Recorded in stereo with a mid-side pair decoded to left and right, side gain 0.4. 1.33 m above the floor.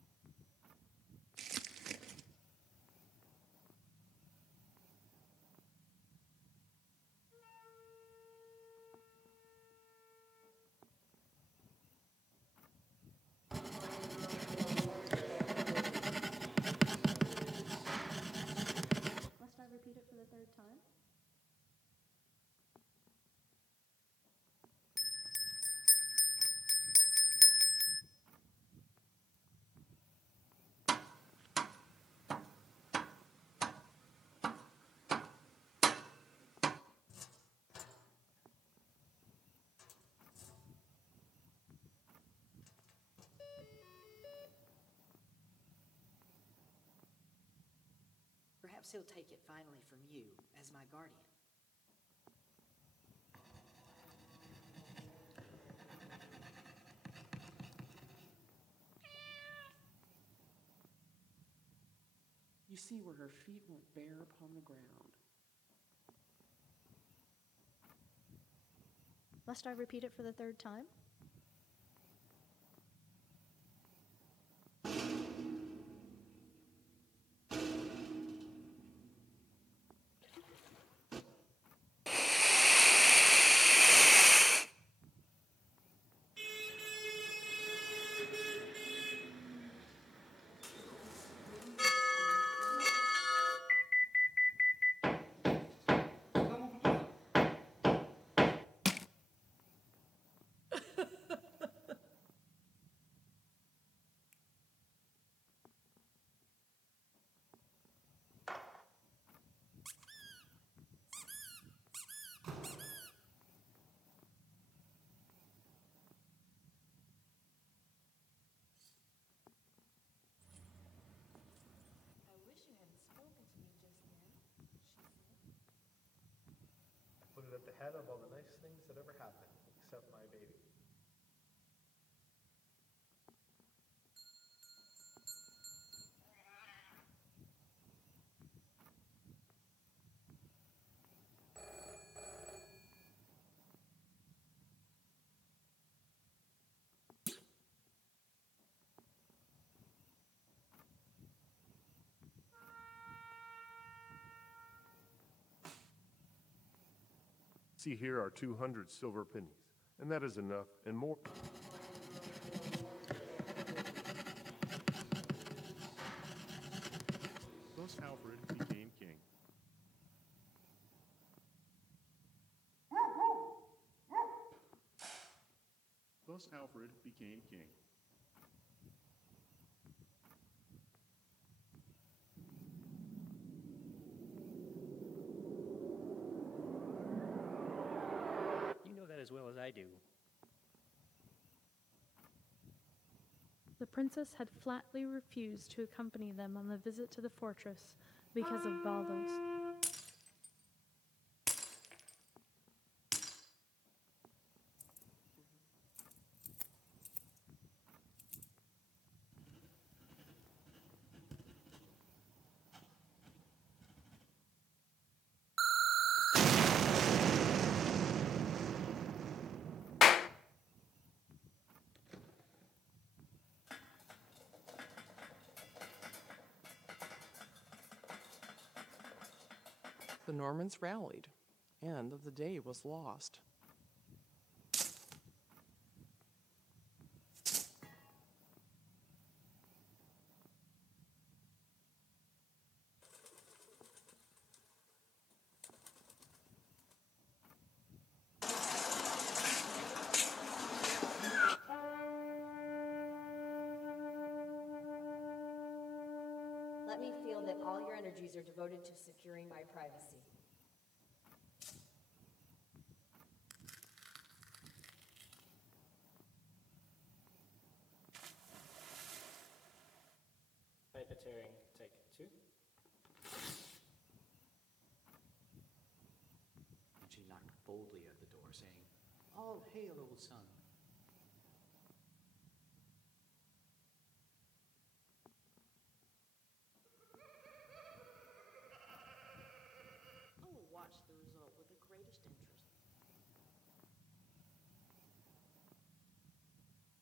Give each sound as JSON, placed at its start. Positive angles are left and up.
{"t": 1.4, "sound": "crumpling", "azimuth_deg": -65, "distance_m": 2.0}
{"t": 7.3, "sound": "a flute", "azimuth_deg": 55, "distance_m": 5.0}
{"t": 13.5, "sound": "writing", "azimuth_deg": -20, "distance_m": 1.0}
{"t": 19.4, "sound": "a woman speaking", "azimuth_deg": -50, "distance_m": 3.5}
{"t": 25.0, "sound": "a bell", "azimuth_deg": 20, "distance_m": 0.6}
{"t": 30.9, "sound": "tapping", "azimuth_deg": -40, "distance_m": 0.7}
{"t": 37.1, "sound": "a cupboard door", "azimuth_deg": 55, "distance_m": 6.5}
{"t": 43.4, "sound": "a doorbell", "azimuth_deg": 55, "distance_m": 3.5}
{"t": 48.6, "sound": "a man speaking", "azimuth_deg": 0, "distance_m": 4.0}
{"t": 53.3, "sound": "writing", "azimuth_deg": -20, "distance_m": 5.5}
{"t": 59.0, "sound": "a cat meowing", "azimuth_deg": -55, "distance_m": 1.7}
{"t": 62.7, "sound": "a woman speaking", "azimuth_deg": -60, "distance_m": 3.0}
{"t": 69.5, "sound": "a woman speaking", "azimuth_deg": 55, "distance_m": 1.1}
{"t": 74.8, "sound": "a rattle", "azimuth_deg": -40, "distance_m": 3.0}
{"t": 80.2, "sound": "a splash", "azimuth_deg": 65, "distance_m": 5.5}
{"t": 82.1, "sound": "a hiss", "azimuth_deg": 5, "distance_m": 0.6}
{"t": 86.4, "sound": "a car horn", "azimuth_deg": -30, "distance_m": 9.5}
{"t": 90.6, "sound": "a chime", "azimuth_deg": 15, "distance_m": 4.0}
{"t": 93.7, "sound": "an alarm", "azimuth_deg": 30, "distance_m": 1.9}
{"t": 95.0, "sound": "hammering", "azimuth_deg": -5, "distance_m": 0.7}
{"t": 98.8, "sound": "crushing", "azimuth_deg": 30, "distance_m": 0.5}
{"t": 100.7, "sound": "a giggle", "azimuth_deg": -50, "distance_m": 1.8}
{"t": 104.3, "sound": "a finger snap", "azimuth_deg": 15, "distance_m": 2.5}
{"t": 108.5, "sound": "a gunshot", "azimuth_deg": -10, "distance_m": 2.5}
{"t": 109.8, "sound": "a squeak", "azimuth_deg": -35, "distance_m": 3.0}
{"t": 112.4, "sound": "a door slam", "azimuth_deg": -55, "distance_m": 10.0}
{"t": 118.7, "sound": "cutlery clinking", "azimuth_deg": -60, "distance_m": 8.5}
{"t": 120.4, "sound": "keys jangling", "azimuth_deg": -40, "distance_m": 1.9}
{"t": 122.2, "sound": "a woman speaking", "azimuth_deg": 55, "distance_m": 6.0}
{"t": 127.2, "sound": "a man speaking", "azimuth_deg": 15, "distance_m": 8.0}
{"t": 134.2, "sound": "a bell", "azimuth_deg": -35, "distance_m": 3.5}
{"t": 136.2, "sound": "a cat meowing", "azimuth_deg": 65, "distance_m": 5.0}
{"t": 141.6, "sound": "a phone ringing", "azimuth_deg": -15, "distance_m": 4.5}
{"t": 147.3, "sound": "a clunk", "azimuth_deg": -15, "distance_m": 1.4}
{"t": 152.5, "sound": "a trumpet", "azimuth_deg": -45, "distance_m": 9.0}
{"t": 155.7, "sound": "a snare drum", "azimuth_deg": -50, "distance_m": 1.4}
{"t": 157.8, "sound": "a man speaking", "azimuth_deg": 25, "distance_m": 1.0}
{"t": 161.2, "sound": "writing", "azimuth_deg": 0, "distance_m": 1.2}
{"t": 167.8, "sound": "a man speaking", "azimuth_deg": -60, "distance_m": 0.8}
{"t": 172.9, "sound": "a dog barking", "azimuth_deg": -55, "distance_m": 5.0}
{"t": 174.5, "sound": "a crack", "azimuth_deg": -40, "distance_m": 5.0}
{"t": 176.3, "sound": "a man speaking", "azimuth_deg": -20, "distance_m": 2.5}
{"t": 182.4, "sound": "a whoosh", "azimuth_deg": -40, "distance_m": 1.1}
{"t": 188.8, "sound": "a man speaking", "azimuth_deg": 50, "distance_m": 1.0}
{"t": 193.8, "sound": "a woman speaking", "azimuth_deg": 25, "distance_m": 0.6}
{"t": 198.4, "sound": "a trumpet", "azimuth_deg": -5, "distance_m": 4.0}
{"t": 199.8, "sound": "breaking glass", "azimuth_deg": 0, "distance_m": 4.5}
{"t": 204.8, "sound": "keys jangling", "azimuth_deg": 30, "distance_m": 1.8}
{"t": 209.3, "sound": "writing", "azimuth_deg": -25, "distance_m": 9.0}
{"t": 215.6, "sound": "an explosion", "azimuth_deg": -60, "distance_m": 0.7}
{"t": 220.0, "sound": "a clap", "azimuth_deg": 60, "distance_m": 0.7}
{"t": 221.9, "sound": "a drawer", "azimuth_deg": -25, "distance_m": 6.0}
{"t": 223.7, "sound": "dishes clattering", "azimuth_deg": 25, "distance_m": 4.5}
{"t": 230.3, "sound": "a woman speaking", "azimuth_deg": -20, "distance_m": 0.5}
{"t": 234.7, "sound": "crumpling", "azimuth_deg": -45, "distance_m": 1.2}
{"t": 237.8, "sound": "a thud", "azimuth_deg": -20, "distance_m": 6.0}
{"t": 243.0, "sound": "a bird", "azimuth_deg": 45, "distance_m": 3.5}
{"t": 248.4, "sound": "a baby crying", "azimuth_deg": 40, "distance_m": 1.1}
{"t": 251.7, "sound": "a trumpet", "azimuth_deg": 70, "distance_m": 7.5}
{"t": 256.9, "sound": "a woman speaking", "azimuth_deg": 50, "distance_m": 6.5}
{"t": 261.6, "sound": "crumpling", "azimuth_deg": 50, "distance_m": 7.5}
{"t": 263.5, "sound": "a crack", "azimuth_deg": -45, "distance_m": 7.5}
{"t": 268.1, "sound": "a splash", "azimuth_deg": -65, "distance_m": 2.5}
{"t": 270.9, "sound": "tearing paper", "azimuth_deg": 25, "distance_m": 5.5}
{"t": 277.0, "sound": "a man speaking", "azimuth_deg": -60, "distance_m": 4.5}
{"t": 286.9, "sound": "laughter", "azimuth_deg": -55, "distance_m": 6.0}
{"t": 290.4, "sound": "a woman speaking", "azimuth_deg": -30, "distance_m": 4.0}